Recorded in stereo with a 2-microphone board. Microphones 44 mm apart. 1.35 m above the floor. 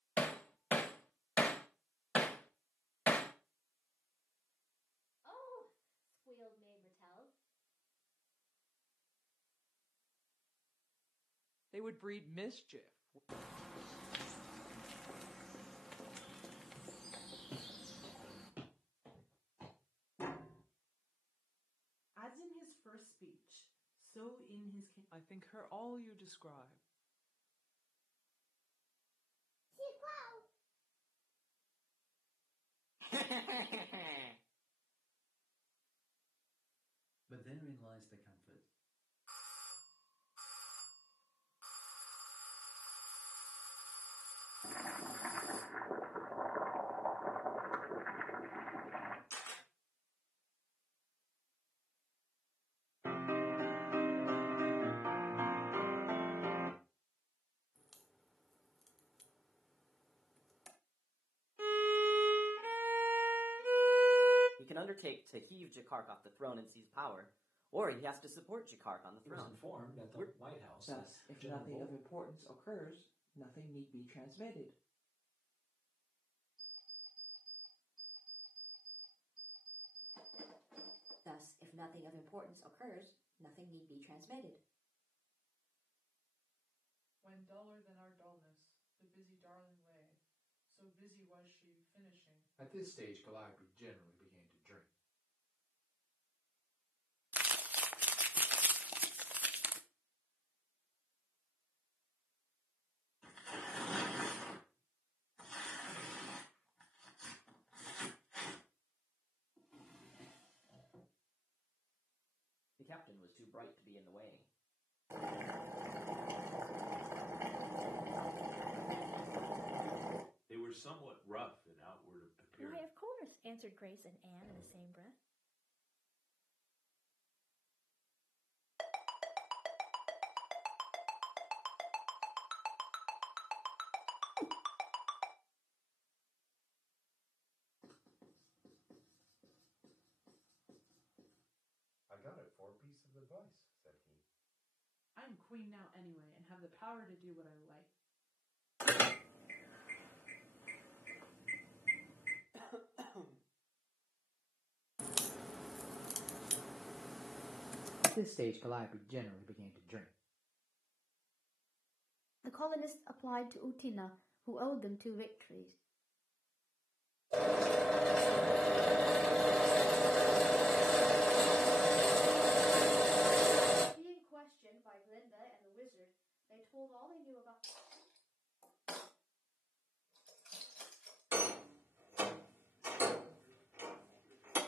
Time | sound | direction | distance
0.2 | hammering | 35° left (ahead or behind) | 0.7 m
5.2 | a woman speaking | 60° left (ahead or behind) | 3.5 m
11.7 | a woman speaking | 15° right (ahead or behind) | 0.5 m
13.3 | a bird | 15° left (ahead or behind) | 0.9 m
17.5 | footsteps | 25° right (ahead or behind) | 4.5 m
20.2 | tapping | 50° left (ahead or behind) | 0.8 m
22.2 | a woman speaking | 45° left (ahead or behind) | 1.7 m
25.1 | a woman speaking | 25° left (ahead or behind) | 0.8 m
29.7 | a child speaking | 5° right (ahead or behind) | 1.0 m
33.0 | laughter | 75° right (ahead or behind) | 0.8 m
37.3 | a man speaking | 15° left (ahead or behind) | 3.5 m
39.3 | a doorbell | 40° left (ahead or behind) | 1.9 m
44.6 | boiling | 5° left (ahead or behind) | 1.0 m
49.3 | a camera shutter | 65° left (ahead or behind) | 2.5 m
53.0 | a piano | 65° right (ahead or behind) | 1.1 m
57.8 | a crack | 5° left (ahead or behind) | 1.2 m
61.6 | a violin | 45° right (ahead or behind) | 0.8 m
64.6 | a man speaking | 60° right (ahead or behind) | 0.8 m
69.2 | a man speaking | 5° right (ahead or behind) | 4 m
70.9 | a woman speaking | 70° left (ahead or behind) | 1.2 m
76.6 | an alarm clock | 10° right (ahead or behind) | 4.5 m
81.2 | a woman speaking | 55° right (ahead or behind) | 1.7 m
87.2 | a woman speaking | 40° right (ahead or behind) | 5 m
92.6 | a man speaking | 10° right (ahead or behind) | 6 m
97.3 | crumpling | 40° right (ahead or behind) | 0.5 m
103.2 | tearing paper | 15° left (ahead or behind) | 2 m
109.6 | a drawer | 25° left (ahead or behind) | 3 m
112.8 | a man speaking | 70° left (ahead or behind) | 1.0 m
115.1 | boiling | 75° right (ahead or behind) | 1.4 m
120.5 | a man speaking | 25° left (ahead or behind) | 3 m
122.6 | a woman speaking | 40° right (ahead or behind) | 0.6 m
124.4 | knocking | 55° left (ahead or behind) | 5.5 m
128.8 | a ringtone | 15° right (ahead or behind) | 0.9 m
134.4 | a cat meowing | 15° left (ahead or behind) | 0.8 m
137.8 | writing | 55° left (ahead or behind) | 2.5 m
142.1 | a man speaking | 15° right (ahead or behind) | 6.5 m
145.2 | a woman speaking | 25° right (ahead or behind) | 1.3 m
148.8 | an alarm | 55° left (ahead or behind) | 1.6 m
152.5 | a cough | 45° right (ahead or behind) | 1.0 m
155.0 | a crack | 5° left (ahead or behind) | 0.6 m
158.0 | a man speaking | 45° right (ahead or behind) | 0.7 m
162.4 | a woman speaking | 55° left (ahead or behind) | 0.9 m
167.3 | a drill | 10° left (ahead or behind) | 3.5 m
173.9 | a woman speaking | 35° right (ahead or behind) | 3.5 m
177.6 | a dropped coin | 25° left (ahead or behind) | 2 m
181.3 | a rattle | 50° right (ahead or behind) | 1.3 m